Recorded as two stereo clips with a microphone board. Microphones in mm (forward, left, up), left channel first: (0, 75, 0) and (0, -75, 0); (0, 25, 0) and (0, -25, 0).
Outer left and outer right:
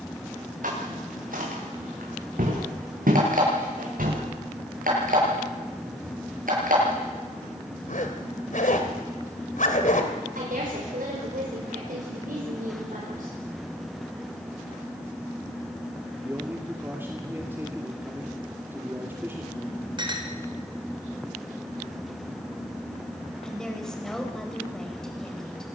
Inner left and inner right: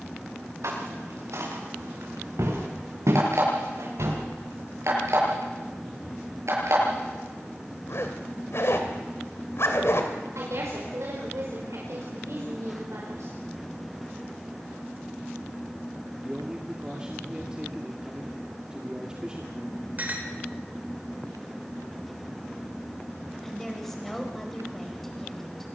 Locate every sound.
0.6 s footsteps: 70° right (ahead or behind), 8 m; by 4.2 s 75° right (ahead or behind), 10 m
3.1 s an alarm clock: 75° right (ahead or behind), 9 m
7.9 s a zipper: 65° left (ahead or behind), 3 m
10.3 s a woman speaking: 75° right (ahead or behind), 5 m
16.2 s a man speaking: 15° right (ahead or behind), 2.5 m
20.0 s a clink: 35° right (ahead or behind), 3 m
23.4 s a woman speaking: 5° left (ahead or behind), 4.5 m